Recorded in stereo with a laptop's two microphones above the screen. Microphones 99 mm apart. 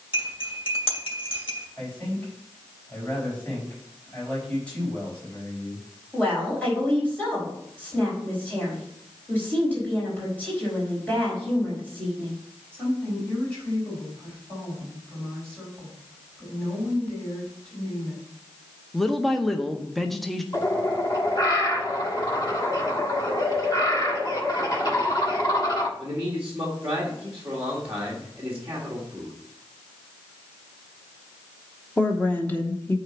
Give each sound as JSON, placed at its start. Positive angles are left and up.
{"t": 0.1, "sound": "cutlery clinking", "side_deg": 75, "distance_m": 2.5}
{"t": 1.8, "sound": "a man speaking", "side_deg": 10, "distance_m": 4.0}
{"t": 6.1, "sound": "a woman speaking", "side_deg": 15, "distance_m": 4.0}
{"t": 12.7, "sound": "a woman speaking", "side_deg": 15, "distance_m": 4.5}
{"t": 18.9, "sound": "a woman speaking", "side_deg": 0, "distance_m": 0.6}
{"t": 20.5, "sound": "a bird", "side_deg": 45, "distance_m": 1.4}
{"t": 26.0, "sound": "a man speaking", "side_deg": -15, "distance_m": 1.5}
{"t": 32.0, "sound": "a woman speaking", "side_deg": 20, "distance_m": 0.9}